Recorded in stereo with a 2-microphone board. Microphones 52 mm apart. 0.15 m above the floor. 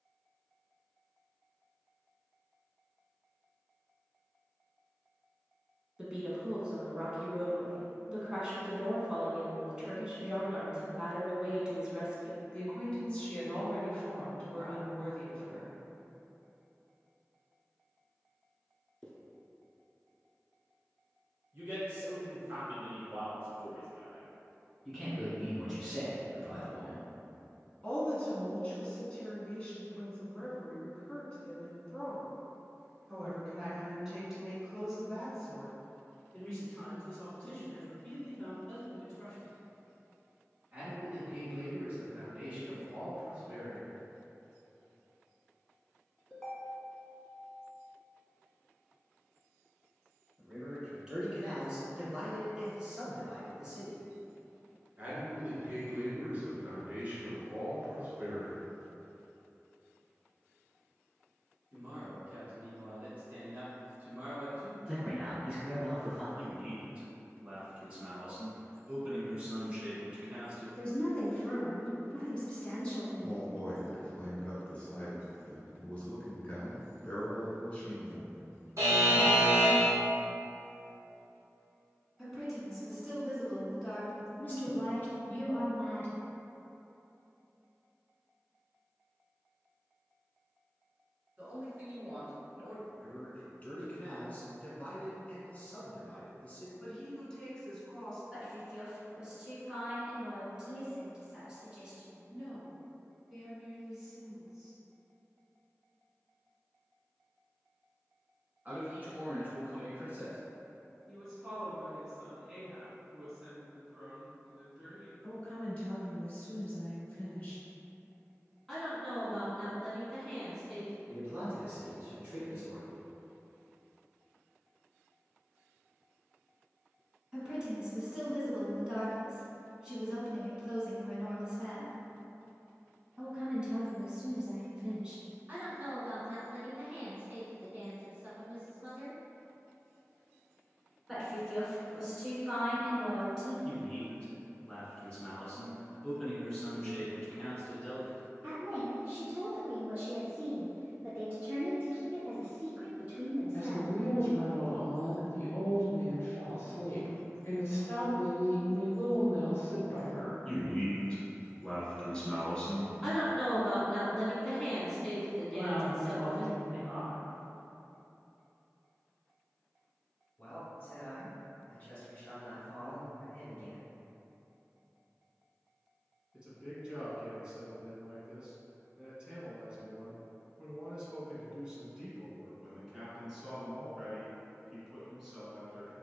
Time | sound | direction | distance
6.0 | a woman speaking | 15° right (ahead or behind) | 1.0 m
12.5 | a woman speaking | 20° left (ahead or behind) | 1.1 m
19.0 | a zipper | 15° left (ahead or behind) | 0.8 m
21.5 | a man speaking | 40° right (ahead or behind) | 2.0 m
24.9 | a man speaking | centre (ahead or behind) | 2.0 m
27.8 | a woman speaking | 20° left (ahead or behind) | 1.1 m
33.1 | a woman speaking | 10° right (ahead or behind) | 1.6 m
36.3 | a man speaking | 15° left (ahead or behind) | 1.1 m
40.7 | a man speaking | 25° right (ahead or behind) | 1.6 m
46.3 | a ringtone | 10° left (ahead or behind) | 0.8 m
50.4 | a man speaking | 10° right (ahead or behind) | 1.6 m
55.0 | a man speaking | 30° right (ahead or behind) | 1.5 m
61.7 | a man speaking | 35° right (ahead or behind) | 1.7 m
64.8 | a man speaking | 15° right (ahead or behind) | 1.4 m
66.4 | a man speaking | 25° right (ahead or behind) | 1.2 m
70.8 | a woman speaking | 15° left (ahead or behind) | 1.1 m
73.2 | a man speaking | 25° left (ahead or behind) | 1.3 m
78.8 | a buzzer | 60° right (ahead or behind) | 1.8 m
82.2 | a woman speaking | centre (ahead or behind) | 1.3 m
84.4 | a woman speaking | 35° left (ahead or behind) | 1.8 m
91.4 | a man speaking | 35° right (ahead or behind) | 1.8 m
92.8 | a man speaking | 25° left (ahead or behind) | 1.3 m
96.8 | a woman speaking | 10° left (ahead or behind) | 1.2 m
98.3 | a woman speaking | 20° right (ahead or behind) | 1.8 m
102.3 | a woman speaking | 5° right (ahead or behind) | 1.2 m
108.7 | a man speaking | 35° right (ahead or behind) | 1.5 m
111.1 | a woman speaking | 10° right (ahead or behind) | 1.2 m
115.2 | a woman speaking | 25° left (ahead or behind) | 1.4 m
118.7 | a woman speaking | 5° left (ahead or behind) | 1.1 m
121.1 | a man speaking | 35° right (ahead or behind) | 1.9 m
127.3 | a woman speaking | 15° right (ahead or behind) | 1.1 m
133.2 | a woman speaking | 15° right (ahead or behind) | 1.1 m
135.5 | a woman speaking | 35° right (ahead or behind) | 1.2 m
141.1 | a woman speaking | 5° right (ahead or behind) | 1.9 m
143.6 | a man speaking | 20° left (ahead or behind) | 1.6 m
148.4 | a woman speaking | 30° right (ahead or behind) | 2.0 m
153.5 | a woman speaking | 35° left (ahead or behind) | 1.4 m
160.4 | a man speaking | 20° left (ahead or behind) | 1.5 m
163.0 | a woman speaking | 5° left (ahead or behind) | 1.1 m
165.5 | a woman speaking | 20° right (ahead or behind) | 1.7 m
170.4 | a man speaking | 25° left (ahead or behind) | 1.5 m
176.3 | a man speaking | 20° right (ahead or behind) | 1.1 m
182.6 | a man speaking | 5° right (ahead or behind) | 1.5 m